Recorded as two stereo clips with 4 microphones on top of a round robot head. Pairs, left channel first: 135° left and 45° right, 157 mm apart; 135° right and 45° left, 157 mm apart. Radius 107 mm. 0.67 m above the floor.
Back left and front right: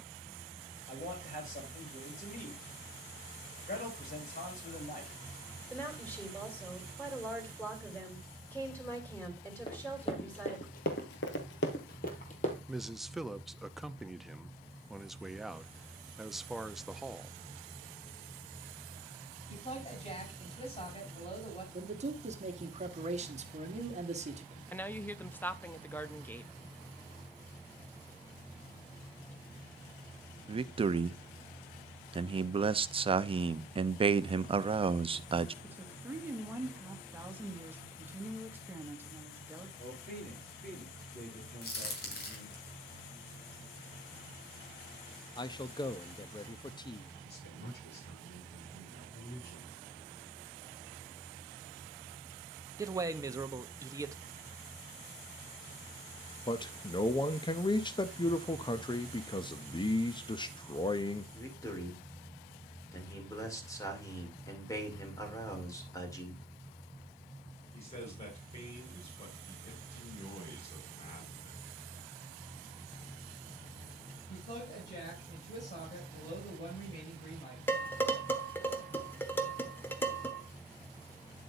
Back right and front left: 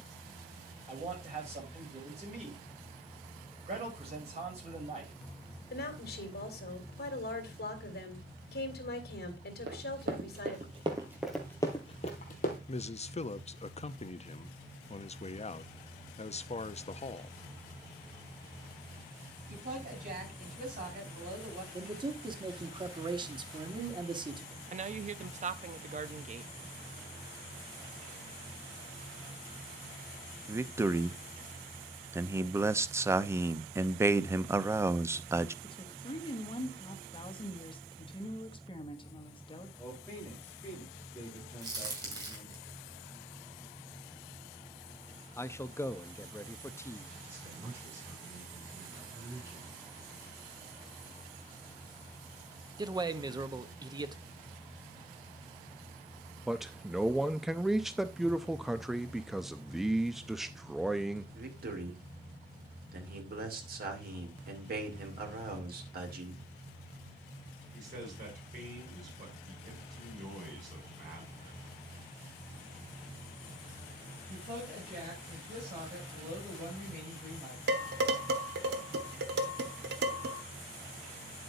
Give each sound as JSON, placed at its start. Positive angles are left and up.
{"t": 0.9, "sound": "a man speaking", "azimuth_deg": 95, "distance_m": 8.0}
{"t": 5.7, "sound": "a woman speaking", "azimuth_deg": -145, "distance_m": 3.0}
{"t": 9.7, "sound": "running footsteps", "azimuth_deg": 75, "distance_m": 2.0}
{"t": 12.7, "sound": "a man speaking", "azimuth_deg": -135, "distance_m": 0.6}
{"t": 19.5, "sound": "a woman speaking", "azimuth_deg": 80, "distance_m": 6.5}
{"t": 21.7, "sound": "a man speaking", "azimuth_deg": -10, "distance_m": 1.4}
{"t": 24.7, "sound": "a woman speaking", "azimuth_deg": 60, "distance_m": 0.7}
{"t": 30.5, "sound": "a man speaking", "azimuth_deg": -20, "distance_m": 0.7}
{"t": 35.6, "sound": "a woman speaking", "azimuth_deg": -115, "distance_m": 1.3}
{"t": 39.8, "sound": "a man speaking", "azimuth_deg": 150, "distance_m": 5.5}
{"t": 41.6, "sound": "a crack", "azimuth_deg": 115, "distance_m": 3.0}
{"t": 45.4, "sound": "a man speaking", "azimuth_deg": 165, "distance_m": 0.5}
{"t": 47.2, "sound": "a man speaking", "azimuth_deg": 120, "distance_m": 6.5}
{"t": 52.8, "sound": "a man speaking", "azimuth_deg": 5, "distance_m": 0.9}
{"t": 56.5, "sound": "a man speaking", "azimuth_deg": 130, "distance_m": 0.6}
{"t": 61.3, "sound": "a man speaking", "azimuth_deg": 65, "distance_m": 2.5}
{"t": 67.7, "sound": "a man speaking", "azimuth_deg": 85, "distance_m": 4.5}
{"t": 74.3, "sound": "a woman speaking", "azimuth_deg": 95, "distance_m": 6.0}
{"t": 77.7, "sound": "dishes clattering", "azimuth_deg": 55, "distance_m": 1.3}